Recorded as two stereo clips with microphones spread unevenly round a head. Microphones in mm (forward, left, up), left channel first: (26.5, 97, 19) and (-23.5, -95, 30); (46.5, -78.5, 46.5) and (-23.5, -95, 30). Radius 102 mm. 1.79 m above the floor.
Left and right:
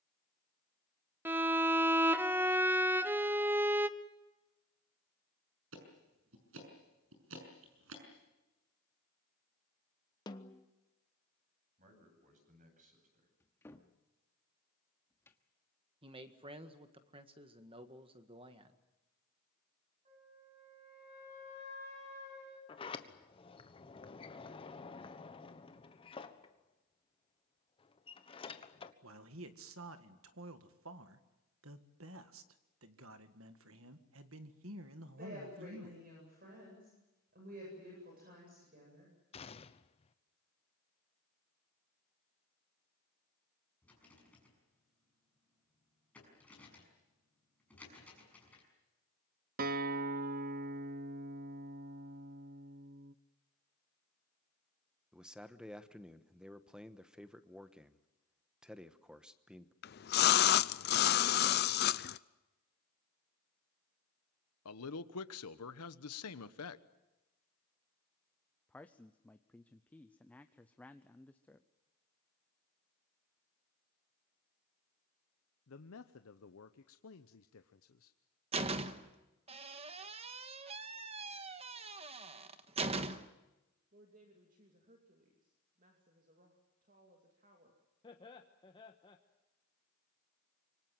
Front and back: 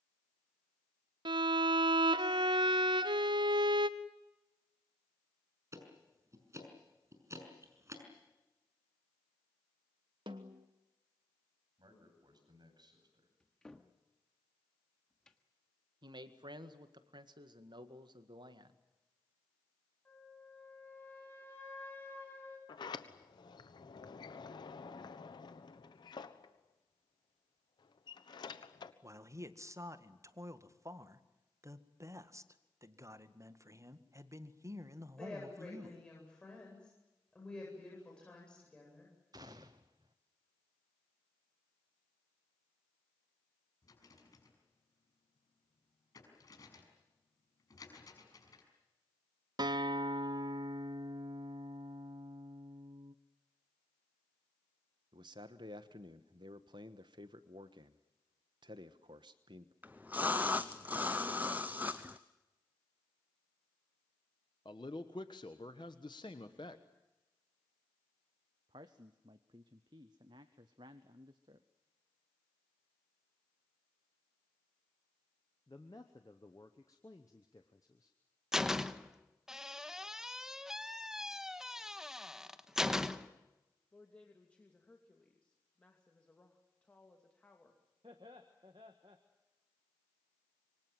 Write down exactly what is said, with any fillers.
Margaret was the next sister. He made friends with the princes and nobles of the land. While he had sought and toiled afar, the best that God had meant for him had been here in the home I have of great many young friends, and we have beautiful times together. It was Saturday afternoon, and they were playing their favorite war game. Teddy, of course, being A little quicksilver has the same effect. Parsons might preach in peace, and actors ran undisturbed. The method of the work explains these differences. Lord David would choose a Hercules, massive as a rock, tall as a tower.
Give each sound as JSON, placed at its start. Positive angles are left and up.
{"t": 1.2, "sound": "a violin", "azimuth_deg": 175, "distance_m": 0.7}
{"t": 5.7, "sound": "ticking", "azimuth_deg": -120, "distance_m": 6.0}
{"t": 10.3, "sound": "a snare drum", "azimuth_deg": 145, "distance_m": 1.1}
{"t": 11.8, "sound": "a man speaking", "azimuth_deg": -155, "distance_m": 9.0}
{"t": 13.4, "sound": "a cupboard door", "azimuth_deg": 10, "distance_m": 1.3}
{"t": 16.0, "sound": "a man speaking", "azimuth_deg": -165, "distance_m": 1.8}
{"t": 20.1, "sound": "a flute", "azimuth_deg": -45, "distance_m": 9.5}
{"t": 22.7, "sound": "a sliding door", "azimuth_deg": 10, "distance_m": 1.3}
{"t": 29.0, "sound": "a man speaking", "azimuth_deg": -120, "distance_m": 1.9}
{"t": 35.1, "sound": "a woman speaking", "azimuth_deg": -60, "distance_m": 8.5}
{"t": 39.3, "sound": "a gunshot", "azimuth_deg": 140, "distance_m": 0.9}
{"t": 43.8, "sound": "a rattle", "azimuth_deg": -10, "distance_m": 6.0}
{"t": 49.6, "sound": "a guitar", "azimuth_deg": -145, "distance_m": 0.8}
{"t": 55.1, "sound": "a man speaking", "azimuth_deg": 175, "distance_m": 1.1}
{"t": 59.8, "sound": "a splash", "azimuth_deg": 105, "distance_m": 0.6}
{"t": 64.7, "sound": "a man speaking", "azimuth_deg": 70, "distance_m": 1.2}
{"t": 68.7, "sound": "a man speaking", "azimuth_deg": 160, "distance_m": 0.8}
{"t": 75.7, "sound": "a man speaking", "azimuth_deg": 70, "distance_m": 0.8}
{"t": 78.5, "sound": "a door slam", "azimuth_deg": -70, "distance_m": 1.1}
{"t": 83.9, "sound": "a woman speaking", "azimuth_deg": -55, "distance_m": 3.0}
{"t": 88.0, "sound": "laughter", "azimuth_deg": 140, "distance_m": 1.2}